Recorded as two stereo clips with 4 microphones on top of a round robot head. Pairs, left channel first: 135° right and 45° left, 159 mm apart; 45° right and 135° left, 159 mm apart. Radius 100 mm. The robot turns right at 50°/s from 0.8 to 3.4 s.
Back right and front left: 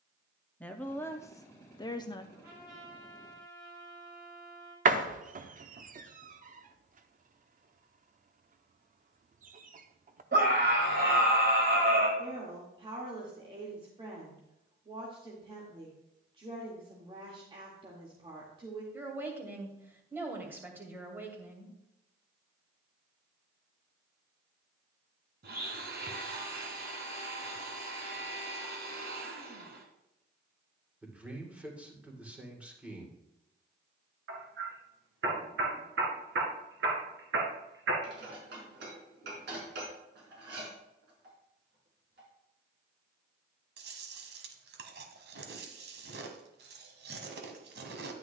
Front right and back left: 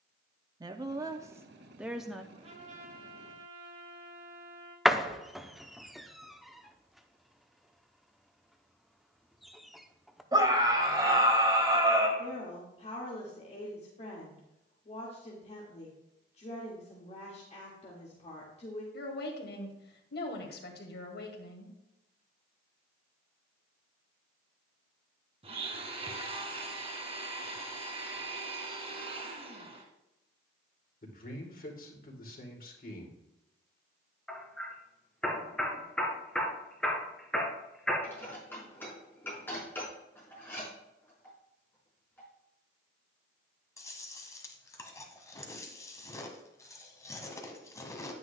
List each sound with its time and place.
0.6 s a woman speaking: 155° left, 0.6 m; by 2.2 s 130° right, 0.6 m
2.3 s a trumpet: 75° left, 3.5 m; by 4.8 s 125° left, 3.5 m
4.8 s a door slam: 45° left, 0.9 m
10.3 s a scream: 70° left, 4 m
12.2 s a woman speaking: 5° right, 1.9 m
18.9 s a woman speaking: 30° right, 2.5 m
25.4 s a blender: 80° left, 1.5 m
31.0 s a man speaking: 35° right, 2.5 m
34.3 s hammering: 40° left, 2 m
38.0 s dishes clattering: 30° left, 5 m
43.8 s chewing: 25° left, 1.4 m